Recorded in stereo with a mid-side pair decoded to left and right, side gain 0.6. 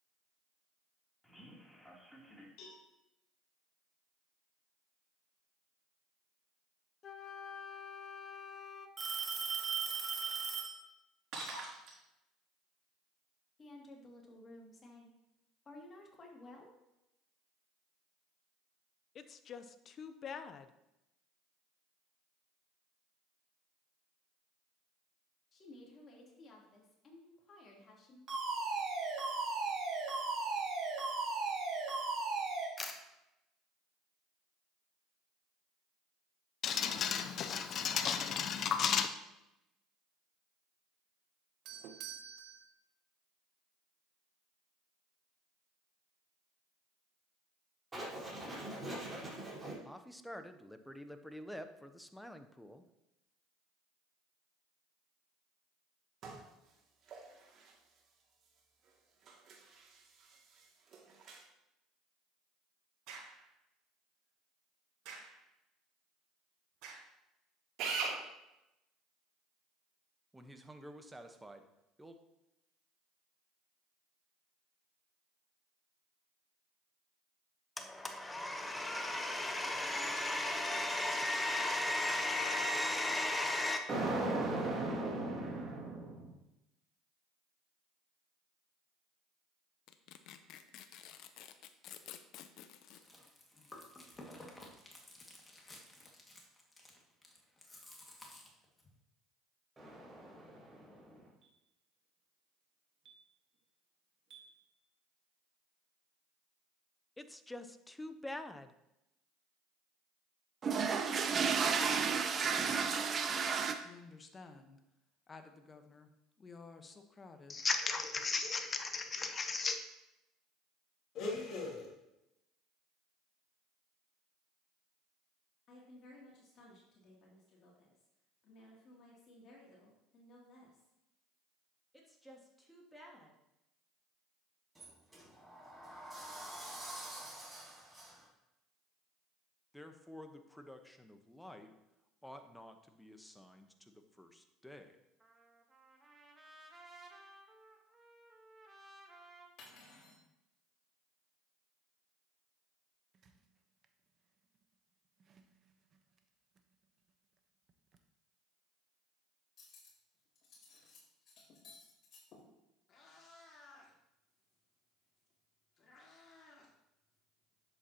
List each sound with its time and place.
1.2 s a man speaking: 5° left, 3 m
2.6 s a cowbell: 70° left, 4 m
7.0 s a flute: 40° left, 0.7 m
9.0 s a phone ringing: 25° right, 2 m
11.3 s breaking glass: 50° right, 5 m
13.6 s a woman speaking: 30° left, 2.5 m
19.1 s a woman speaking: 45° left, 0.8 m
25.5 s a woman speaking: 40° left, 3.5 m
28.3 s a fire alarm: 45° right, 3.5 m
32.8 s a camera shutter: 25° left, 1.2 m
36.6 s dripping: 50° left, 0.6 m
41.6 s a doorbell: 60° right, 0.8 m
47.9 s writing: 15° right, 4.5 m
49.9 s a man speaking: 5° left, 0.8 m
56.2 s dishes clattering: 50° right, 2.5 m
63.1 s a crack: 70° right, 4.5 m
67.8 s a drill: 70° right, 3 m
70.3 s a man speaking: 10° right, 1.1 m
77.8 s a blender: 15° left, 1.0 m
83.9 s an explosion: 30° right, 2.5 m
89.9 s tearing paper: 65° left, 0.7 m
92.9 s chewing: 20° left, 2 m
99.8 s an explosion: 15° right, 3.5 m
101.4 s a bell: 50° right, 1.8 m
107.2 s a woman speaking: 10° left, 0.7 m
110.6 s a toilet flushing: 35° right, 0.9 m
113.8 s a woman speaking: 30° left, 1.2 m
117.5 s scissors: 30° left, 0.9 m
121.2 s a blender: 55° left, 3 m
125.7 s a woman speaking: 55° left, 3 m
131.9 s a woman speaking: 5° left, 2.5 m
134.8 s a sliding door: 10° right, 4 m
139.7 s a man speaking: 5° left, 1.1 m
145.2 s a trumpet: 15° right, 1.6 m
149.6 s cutlery clinking: 55° left, 4 m
153.1 s a squeak: 40° right, 1.1 m
159.6 s cutlery clinking: 50° left, 4 m
162.9 s a cat meowing: 45° left, 2 m